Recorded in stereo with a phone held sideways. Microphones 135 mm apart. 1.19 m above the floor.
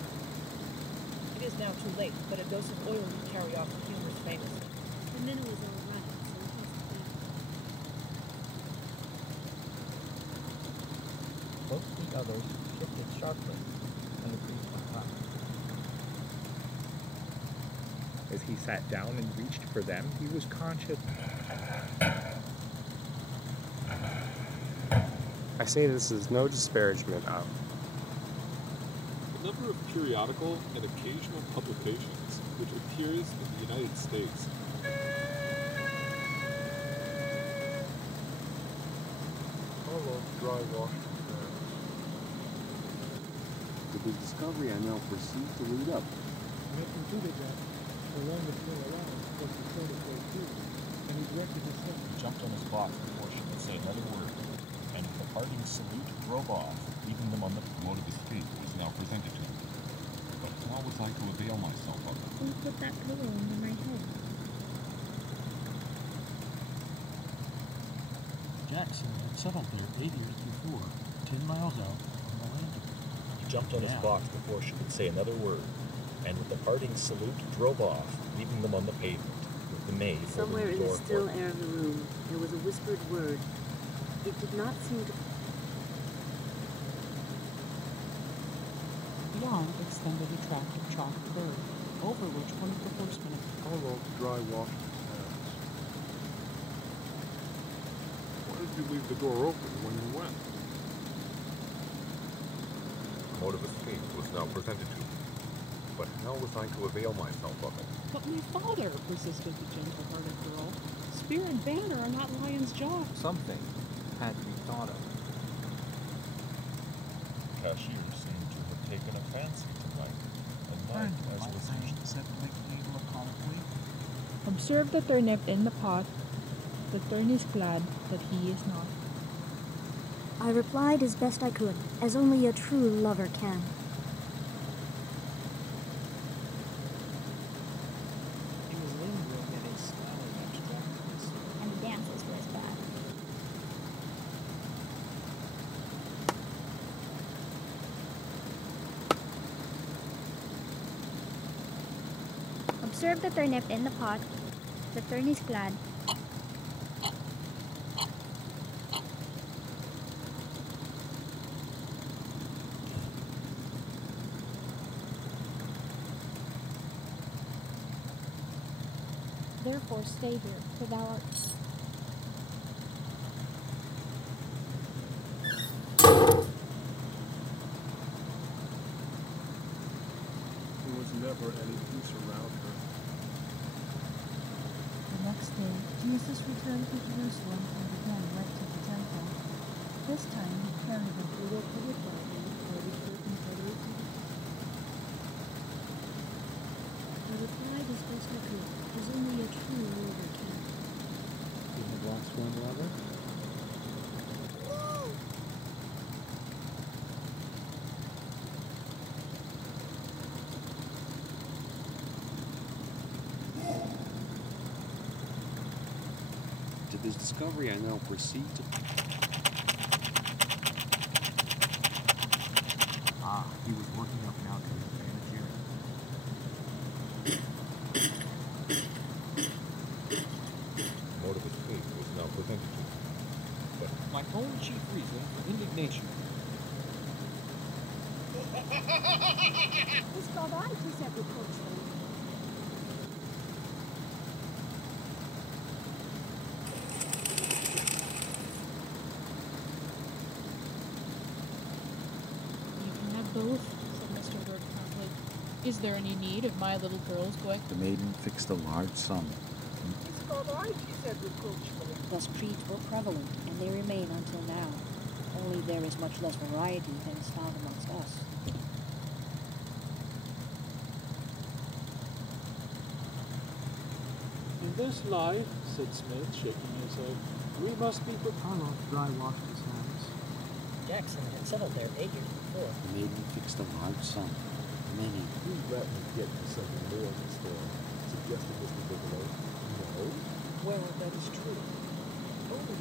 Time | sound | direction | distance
1.4 | a woman speaking | 65° right (ahead or behind) | ?
5.1 | a woman speaking | 65° right (ahead or behind) | ?
11.7 | a man speaking | 50° left (ahead or behind) | ?
18.3 | a man speaking | 5° right (ahead or behind) | ?
21.1 | a cupboard door | 15° left (ahead or behind) | ?
25.6 | a man speaking | 25° right (ahead or behind) | ?
29.3 | a man speaking | 55° right (ahead or behind) | ?
34.8 | a flute | centre (ahead or behind) | ?
39.8 | a man speaking | 15° left (ahead or behind) | ?
43.9 | a man speaking | 30° right (ahead or behind) | ?
46.7 | a man speaking | 60° right (ahead or behind) | ?
52.1 | a man speaking | 50° right (ahead or behind) | ?
57.8 | a man speaking | 85° right | ?
62.4 | a woman speaking | 85° right | ?
68.7 | a man speaking | 45° left (ahead or behind) | ?
73.4 | a man speaking | 75° right (ahead or behind) | ?
80.3 | a woman speaking | 5° right (ahead or behind) | ?
89.3 | a woman speaking | 50° left (ahead or behind) | ?
93.6 | a man speaking | 10° left (ahead or behind) | ?
98.5 | a man speaking | 15° right (ahead or behind) | ?
103.3 | a man speaking | 20° left (ahead or behind) | ?
108.1 | a woman speaking | 60° right (ahead or behind) | ?
113.2 | a man speaking | 30° left (ahead or behind) | ?
117.5 | a man speaking | 65° right (ahead or behind) | ?
120.9 | a woman speaking | 25° right (ahead or behind) | ?
124.5 | a woman speaking | 45° right (ahead or behind) | ?
130.4 | a woman speaking | 20° left (ahead or behind) | ?
138.7 | a man speaking | 70° right (ahead or behind) | ?
141.6 | a woman speaking | 55° right (ahead or behind) | ?
146.3 | chopping | centre (ahead or behind) | ?
152.8 | a woman speaking | centre (ahead or behind) | ?
156.1 | ticking | 45° right (ahead or behind) | ?
162.9 | breathing | 50° left (ahead or behind) | ?
169.6 | a woman speaking | 35° right (ahead or behind) | ?
171.3 | cutlery clinking | 45° right (ahead or behind) | ?
175.4 | a door slam | 35° left (ahead or behind) | ?
180.8 | a man speaking | 20° right (ahead or behind) | ?
185.1 | a woman speaking | 30° right (ahead or behind) | ?
191.4 | a woman speaking | 35° right (ahead or behind) | ?
197.2 | a woman speaking | 75° right (ahead or behind) | ?
201.8 | a man speaking | 85° left | ?
204.5 | a bird | 35° right (ahead or behind) | ?
213.6 | a shout | 75° right (ahead or behind) | ?
216.9 | a man speaking | 85° right | ?
218.7 | a rattle | 60° right (ahead or behind) | ?
223.2 | a man speaking | 25° left (ahead or behind) | ?
227.2 | a rattle | 80° right | ?
231.1 | a man speaking | 70° right (ahead or behind) | ?
234.1 | a man speaking | 55° right (ahead or behind) | ?
238.3 | laughter | 85° right | ?
240.1 | a woman speaking | 25° left (ahead or behind) | ?
246.7 | a bird | 65° right (ahead or behind) | ?
252.8 | a woman speaking | 50° right (ahead or behind) | ?
257.7 | a man speaking | 20° right (ahead or behind) | ?
260.0 | a woman speaking | 10° right (ahead or behind) | ?
262.1 | a woman speaking | 60° right (ahead or behind) | ?
268.5 | a thud | 45° right (ahead or behind) | ?
274.6 | a man speaking | 40° right (ahead or behind) | ?
278.4 | a man speaking | 35° right (ahead or behind) | ?
280.9 | a man speaking | 55° right (ahead or behind) | ?
282.8 | a man speaking | 50° right (ahead or behind) | ?
285.4 | a man speaking | 35° right (ahead or behind) | ?
290.6 | a woman speaking | 70° right (ahead or behind) | ?